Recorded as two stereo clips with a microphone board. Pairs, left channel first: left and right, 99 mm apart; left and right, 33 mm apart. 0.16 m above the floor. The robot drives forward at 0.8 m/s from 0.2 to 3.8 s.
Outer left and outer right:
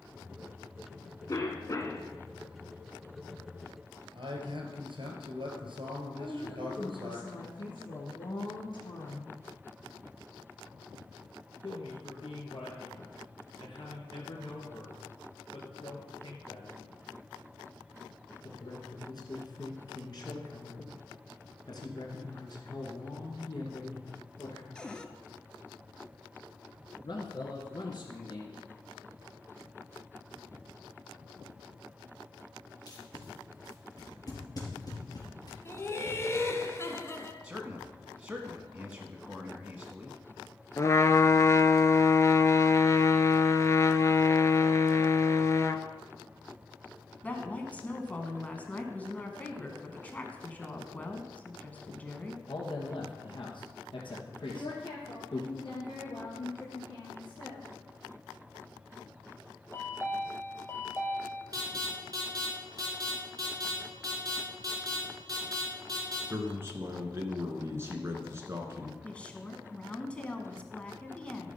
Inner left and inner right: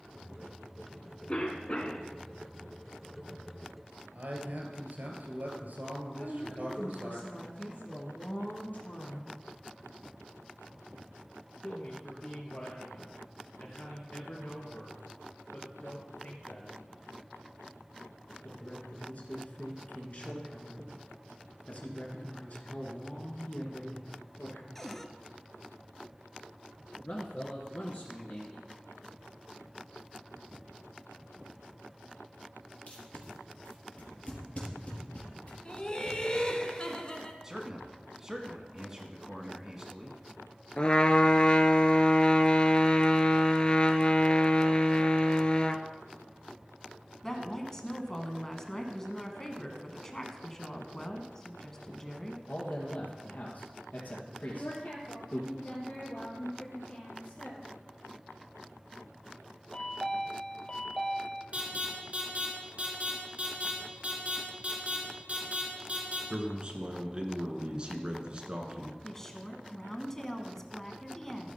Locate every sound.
1.3 s a cough: 35° left (ahead or behind), 1.7 m
4.1 s a man speaking: 65° right (ahead or behind), 2.5 m
6.2 s a woman speaking: 60° left (ahead or behind), 3 m
11.6 s a man speaking: 60° left (ahead or behind), 3 m
18.4 s a man speaking: 50° left (ahead or behind), 2.5 m
24.8 s a cupboard door: 10° left (ahead or behind), 0.7 m
27.0 s a man speaking: 55° left (ahead or behind), 1.6 m
32.9 s tape being pulled: 45° left (ahead or behind), 3.5 m
35.6 s laughter: 30° left (ahead or behind), 1.3 m
37.4 s a man speaking: 10° right (ahead or behind), 1.1 m
40.8 s a trumpet: 35° left (ahead or behind), 0.6 m
47.2 s a woman speaking: 15° left (ahead or behind), 1.2 m
52.5 s a man speaking: 65° left (ahead or behind), 3 m
54.4 s a woman speaking: 65° left (ahead or behind), 3 m
59.7 s a chime: 30° left (ahead or behind), 1.9 m
61.5 s an alarm: 40° right (ahead or behind), 3.5 m
66.3 s a man speaking: 30° right (ahead or behind), 1.8 m
69.0 s a woman speaking: 15° left (ahead or behind), 1.1 m